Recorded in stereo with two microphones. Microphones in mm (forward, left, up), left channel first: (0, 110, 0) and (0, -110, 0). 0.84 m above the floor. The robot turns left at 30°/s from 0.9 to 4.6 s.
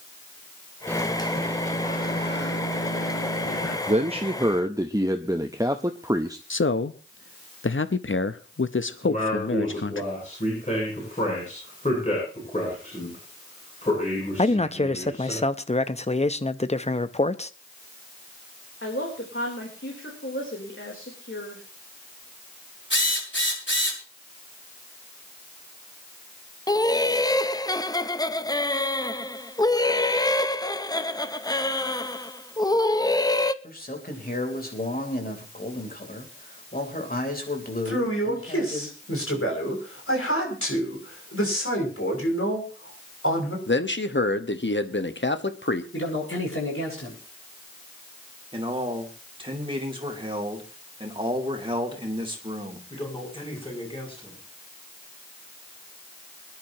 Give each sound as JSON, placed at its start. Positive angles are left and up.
{"t": 0.9, "sound": "a microwave", "azimuth_deg": 170, "distance_m": 1.7}
{"t": 3.9, "sound": "a man speaking", "side_deg": -30, "distance_m": 0.7}
{"t": 6.5, "sound": "a man speaking", "side_deg": 65, "distance_m": 0.6}
{"t": 9.0, "sound": "a man speaking", "side_deg": 35, "distance_m": 9.0}
{"t": 14.4, "sound": "a man speaking", "side_deg": 30, "distance_m": 0.7}
{"t": 18.8, "sound": "a woman speaking", "side_deg": 60, "distance_m": 3.5}
{"t": 22.9, "sound": "a drill", "side_deg": 60, "distance_m": 7.0}
{"t": 26.7, "sound": "laughter", "side_deg": 15, "distance_m": 0.6}
{"t": 33.6, "sound": "a man speaking", "side_deg": 40, "distance_m": 3.5}
{"t": 37.9, "sound": "a man speaking", "side_deg": 80, "distance_m": 6.0}
{"t": 43.7, "sound": "a man speaking", "side_deg": 55, "distance_m": 1.1}
{"t": 45.9, "sound": "a man speaking", "side_deg": 70, "distance_m": 6.5}
{"t": 48.5, "sound": "a man speaking", "side_deg": -25, "distance_m": 2.5}
{"t": 52.9, "sound": "a man speaking", "side_deg": 25, "distance_m": 7.0}